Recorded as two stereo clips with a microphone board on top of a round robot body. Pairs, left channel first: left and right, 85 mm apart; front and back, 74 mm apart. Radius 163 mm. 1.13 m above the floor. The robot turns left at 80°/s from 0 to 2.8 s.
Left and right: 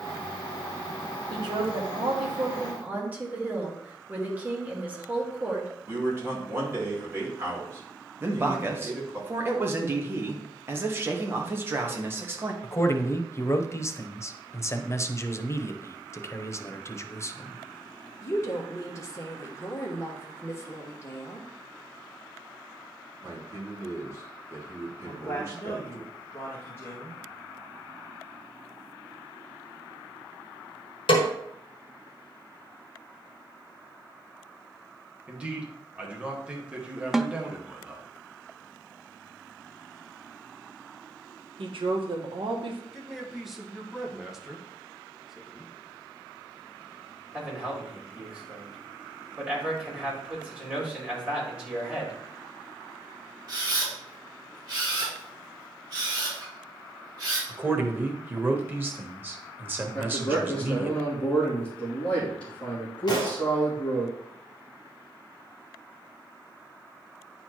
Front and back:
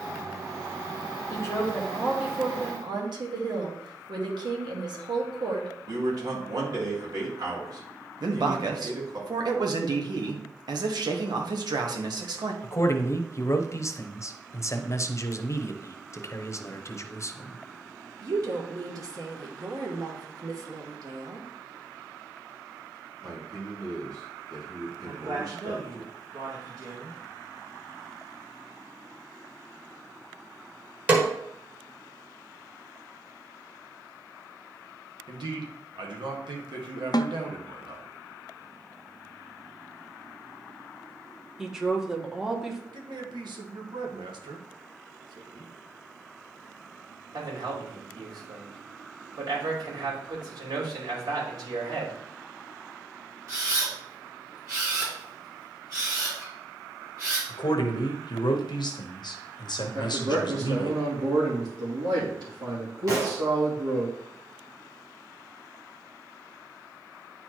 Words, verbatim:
He drove them all before him onto the hill, where the king and his whole court. We were tongued one day of eight hours. Then Bacchus, for it was indeed he, as if shaking off his drowsiness, exclaimed. Accordingly, he wrote these things, and sent messengers immediately to carry his letter to Jerusalem. You don't mean to say that you're in love with Miss Lily Dale? My opinion is that he would pay more respect to you, Ronicky Jane. Indeed, I do not think that you ever doubted my love. He drove them all before. Give me a piece of your bread, master. Heaven help me, he exclaimed. Whatever can have put such a notion as that into your head? Accordingly, he wrote these things and sent messengers. After breakfast, I went on board and was delighted to find a good solid road.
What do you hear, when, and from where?
1.3 s a woman speaking: 40° right, 1.7 m; by 5.7 s 160° right, 1.7 m
5.9 s a man speaking: 150° right, 3 m
8.2 s a man speaking: 155° right, 1.4 m
12.6 s a man speaking: 40° left, 0.9 m
18.2 s a woman speaking: 145° left, 1.5 m
23.2 s a man speaking: 145° right, 2.5 m
25.0 s a man speaking: 155° left, 1.5 m
31.1 s a snare drum: 110° left, 1.3 m
35.3 s a man speaking: 165° right, 1.6 m
37.1 s a snare drum: straight ahead, 0.6 m
41.6 s a woman speaking: 95° right, 1.5 m
42.9 s a man speaking: 175° right, 1.5 m
47.3 s a man speaking: 165° right, 3.5 m
53.5 s a camera shutter: 130° right, 3.5 m
57.5 s a man speaking: 20° right, 1.2 m
59.9 s a man speaking: 175° left, 2.5 m
63.1 s a thud: 130° left, 1.4 m